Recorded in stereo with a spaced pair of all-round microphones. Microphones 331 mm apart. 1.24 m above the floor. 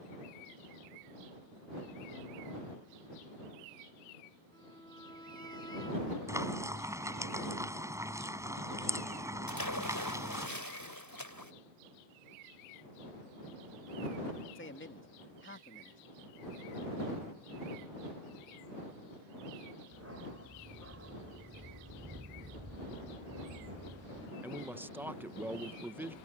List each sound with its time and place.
4.5 s a violin: 15° left (ahead or behind)
6.3 s frying: 10° right (ahead or behind)
9.5 s a splash: 85° left
14.6 s a man speaking: 35° left (ahead or behind)
19.9 s a dog barking: 45° right (ahead or behind)
24.4 s a man speaking: 5° right (ahead or behind)